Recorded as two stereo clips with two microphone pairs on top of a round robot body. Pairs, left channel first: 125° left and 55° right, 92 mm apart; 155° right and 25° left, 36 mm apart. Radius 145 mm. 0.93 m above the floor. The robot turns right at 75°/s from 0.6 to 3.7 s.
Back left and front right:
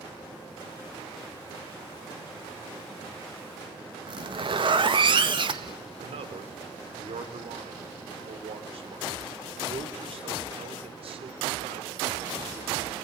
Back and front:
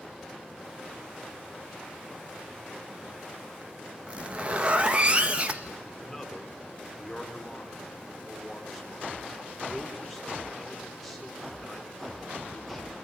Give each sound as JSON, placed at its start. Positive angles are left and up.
{"t": 4.1, "sound": "a zipper", "azimuth_deg": -35, "distance_m": 1.8}
{"t": 6.0, "sound": "a man speaking", "azimuth_deg": -70, "distance_m": 3.5}